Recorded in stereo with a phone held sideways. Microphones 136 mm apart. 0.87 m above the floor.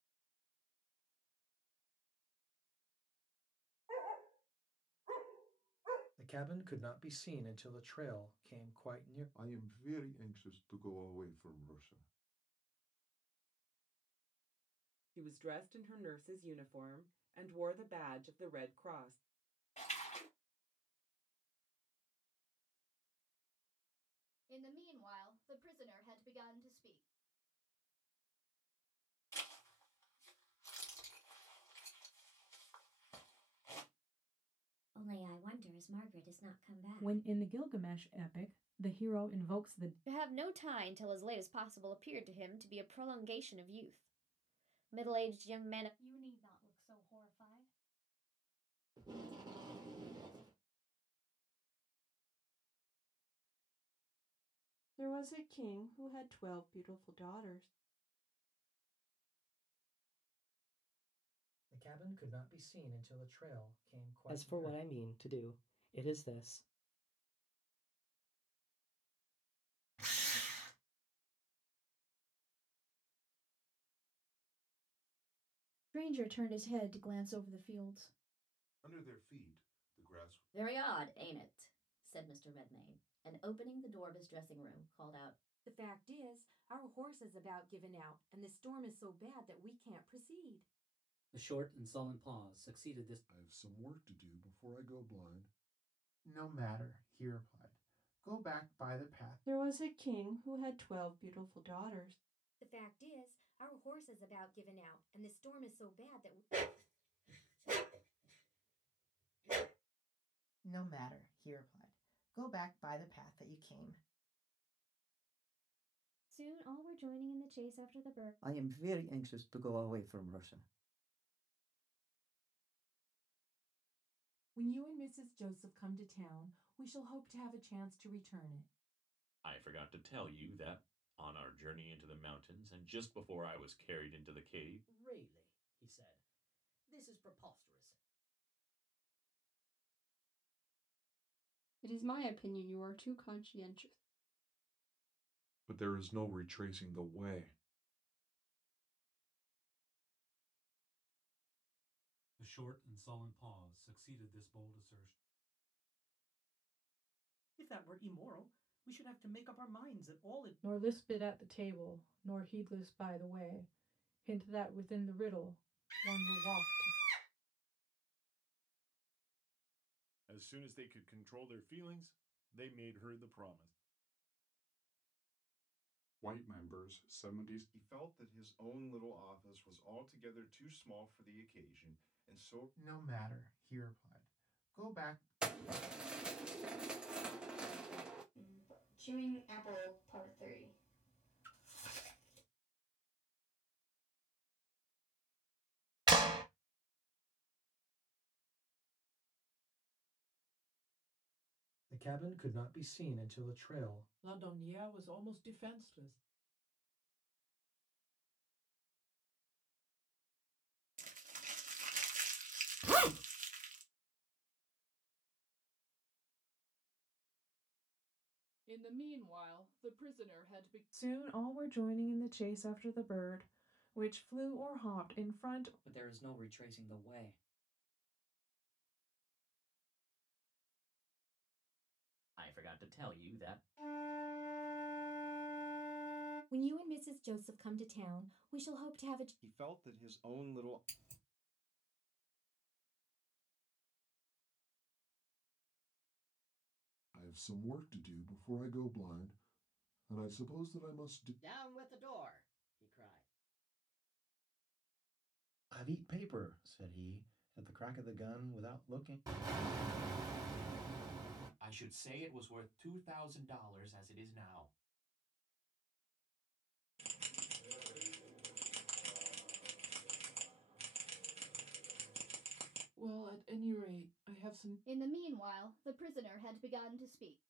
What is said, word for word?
The cabin could not be seen until the trail came quite near. I am very anxious to go away from Russia. She was dressed in her nurse's uniform and wore the badge of the Red Cross. In the meanwhile, the prisoner had begun to speak. Only I wonder as Margaret has not come back. When in the Gilgamesh epic, the hero invokes the... To have no tie until as late as possible appeared to him to be a prolongation of youth. Middle-aged young men... You need not look so horrified. There was a king who had twelve beautiful daughters. The cabin could not be seen until the trail came quite As for near. What I mean to do, it is this. Stranger turned his head to glance over the fields. Under their feet, the grass... Very odd, ain't it? Said Mister Redmayne, and opening the door of his dressing room, called out, The fact is, our horse is about given out, and the storm is so bad that we can't proceed. A short and sullen pause succeeded this. I have some work to do before I go blind. No matter, he replied. Go back by the path. There was a king who had twelve beautiful daughters. The fact is, our horse is about given out, and the storm is so bad that we... No matter, he replied. Go back by the path that you came. Soon all were joining in the chase after the bird. I am very anxious to go away from Russia. When you and Missus Joseph come to town, we shall hope to have a chance to return it. I forgot to tell you that on our journey into the mountains and just before I was carried into the cave... Really, he said. This is preposterous. It is my opinion you are too conscientious. But there is no retracing the way. A short and sullen pause succeeded this bold assertion. If that were immoral, we should have to make up our minds that all it... Nor lisped at the table, nor heedless by the way, hint that within the riddle one will walk to... As soon as they could control their feelings, they made her the promise. White members, seventies... He felt that his own little office was altogether too small for the occasion, and so... No matter, he replied. Go back... Chewing Apple, Part three. The cabin could not be seen until the trail. Laudonnière was almost defenseless. In the meanwhile, the prisoner had be- Soon all were joining in the chase after the bird, which flew or hopped in front. But there is no retracing the way. I forgot to tell you that. When you and Missus Joseph come to town, we shall hope to have a... He felt that his own little... I have some work to do before I go blind, and I suppose that I must do... Down with the door, he cried. I've eat paper, said he, at the crack of the gun without looking. I should say it was worth two thousand dollars as it is now. Well, at any rate, I have some... In the meanwhile, the prisoner had begun to speak.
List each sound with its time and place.
3.9 s a dog barking: 50° right (ahead or behind), 1.0 m; by 6.1 s 40° right (ahead or behind), 1.6 m
6.2 s a man speaking: 5° left (ahead or behind), 0.8 m
9.3 s a man speaking: 10° left (ahead or behind), 0.8 m
15.2 s a woman speaking: 75° right (ahead or behind), 0.9 m
19.8 s a splash: 60° left (ahead or behind), 1.4 m
24.5 s a woman speaking: 25° right (ahead or behind), 1.6 m
29.3 s a zipper: 25° left (ahead or behind), 1.2 m
35.0 s a woman speaking: 65° right (ahead or behind), 1.2 m
37.0 s a woman speaking: 10° right (ahead or behind), 0.9 m
40.1 s a woman speaking: 55° right (ahead or behind), 0.5 m
46.0 s a woman speaking: 25° left (ahead or behind), 1.9 m
49.0 s tape being pulled: 30° right (ahead or behind), 1.0 m
55.0 s a woman speaking: 30° left (ahead or behind), 0.6 m
61.7 s a man speaking: 25° right (ahead or behind), 1.5 m
64.3 s a man speaking: 50° left (ahead or behind), 0.5 m
70.0 s a drill: 10° left (ahead or behind), 2 m
75.9 s a woman speaking: 10° right (ahead or behind), 1.2 m
78.8 s a man speaking: 5° left (ahead or behind), 2.0 m
80.5 s a woman speaking: 35° left (ahead or behind), 1.1 m
85.7 s a woman speaking: 40° right (ahead or behind), 0.8 m
91.3 s a man speaking: 30° right (ahead or behind), 1.4 m
93.3 s a man speaking: 20° right (ahead or behind), 0.9 m
96.2 s a man speaking: 20° left (ahead or behind), 2 m
99.5 s a woman speaking: 35° right (ahead or behind), 1.1 m
102.6 s a woman speaking: 60° left (ahead or behind), 0.7 m
106.5 s a dog barking: 75° right (ahead or behind), 1.3 m
110.6 s a man speaking: 30° left (ahead or behind), 0.8 m
116.3 s a woman speaking: 50° right (ahead or behind), 0.5 m
118.4 s a man speaking: 25° right (ahead or behind), 0.6 m
124.6 s a woman speaking: centre (ahead or behind), 1.1 m
129.4 s a man speaking: 45° right (ahead or behind), 0.9 m
134.9 s a man speaking: 20° right (ahead or behind), 1.5 m
141.8 s a woman speaking: 35° left (ahead or behind), 0.7 m
145.7 s a man speaking: 5° right (ahead or behind), 0.7 m
152.4 s a man speaking: 10° left (ahead or behind), 2.5 m
157.6 s a man speaking: 25° left (ahead or behind), 1.0 m
160.6 s a woman speaking: 5° right (ahead or behind), 1.3 m
165.9 s a scream: 25° left (ahead or behind), 2.0 m
170.3 s a man speaking: 15° right (ahead or behind), 0.5 m
176.2 s a man speaking: 20° left (ahead or behind), 1.3 m
177.7 s a man speaking: centre (ahead or behind), 1.8 m
182.8 s a man speaking: 15° left (ahead or behind), 2 m
185.4 s keys jangling: 5° right (ahead or behind), 0.6 m
188.3 s chewing: 55° left (ahead or behind), 1.8 m
191.4 s a splash: 15° right (ahead or behind), 0.7 m
196.1 s a clap: 35° right (ahead or behind), 0.9 m
201.9 s a man speaking: 20° left (ahead or behind), 2 m
204.2 s a woman speaking: 50° right (ahead or behind), 1.6 m
211.0 s crumpling: 80° right, 0.7 m
212.8 s a zipper: 15° right (ahead or behind), 0.5 m
218.7 s a woman speaking: 45° right (ahead or behind), 1.1 m
220.9 s a woman speaking: 20° left (ahead or behind), 0.8 m
225.8 s a man speaking: 50° left (ahead or behind), 1.2 m
232.4 s a man speaking: 25° right (ahead or behind), 1.0 m
233.8 s a flute: 15° left (ahead or behind), 1.8 m
236.5 s a woman speaking: 50° right (ahead or behind), 0.7 m
239.4 s a man speaking: 50° right (ahead or behind), 0.6 m
240.9 s scissors: 15° left (ahead or behind), 2.0 m
247.1 s a man speaking: 20° left (ahead or behind), 0.8 m
251.4 s a man speaking: 65° left (ahead or behind), 1.4 m
255.7 s a man speaking: 35° right (ahead or behind), 0.9 m
259.3 s an explosion: 30° right (ahead or behind), 0.9 m
261.6 s a man speaking: 60° right (ahead or behind), 1.8 m
267.0 s a bell: 50° right (ahead or behind), 0.9 m
273.0 s a woman speaking: 45° right (ahead or behind), 1.0 m
274.9 s a woman speaking: 60° right (ahead or behind), 0.5 m